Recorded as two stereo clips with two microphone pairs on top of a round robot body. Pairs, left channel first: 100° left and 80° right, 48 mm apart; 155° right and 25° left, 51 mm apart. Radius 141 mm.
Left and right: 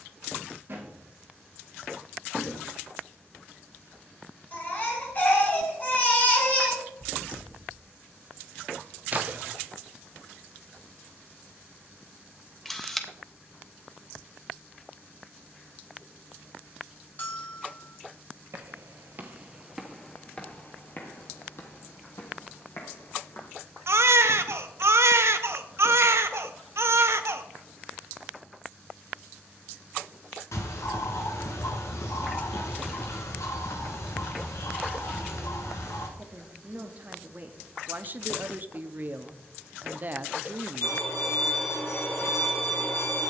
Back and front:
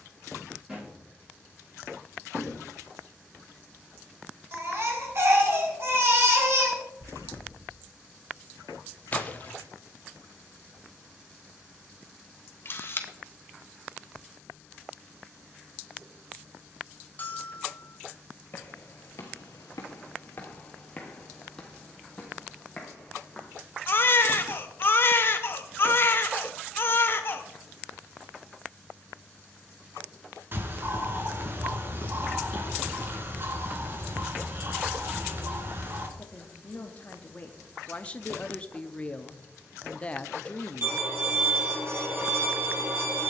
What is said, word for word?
Why should the others be real? And that a dream?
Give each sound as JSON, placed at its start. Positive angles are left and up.
{"t": 0.7, "sound": "a thud", "azimuth_deg": -40, "distance_m": 6.0}
{"t": 2.3, "sound": "a thud", "azimuth_deg": 35, "distance_m": 3.5}
{"t": 4.5, "sound": "a baby crying", "azimuth_deg": 45, "distance_m": 3.0}
{"t": 7.0, "sound": "chewing", "azimuth_deg": -35, "distance_m": 2.5}
{"t": 9.1, "sound": "a splash", "azimuth_deg": -95, "distance_m": 1.3}
{"t": 12.7, "sound": "a camera shutter", "azimuth_deg": 175, "distance_m": 1.5}
{"t": 17.2, "sound": "a bell", "azimuth_deg": 150, "distance_m": 2.0}
{"t": 18.5, "sound": "footsteps", "azimuth_deg": -105, "distance_m": 0.9}
{"t": 23.9, "sound": "a baby crying", "azimuth_deg": -105, "distance_m": 0.8}
{"t": 30.5, "sound": "a bird", "azimuth_deg": 75, "distance_m": 1.4}
{"t": 36.2, "sound": "a woman speaking", "azimuth_deg": -100, "distance_m": 1.1}
{"t": 37.9, "sound": "a woman speaking", "azimuth_deg": -85, "distance_m": 0.9}
{"t": 40.8, "sound": "a violin", "azimuth_deg": 70, "distance_m": 5.0}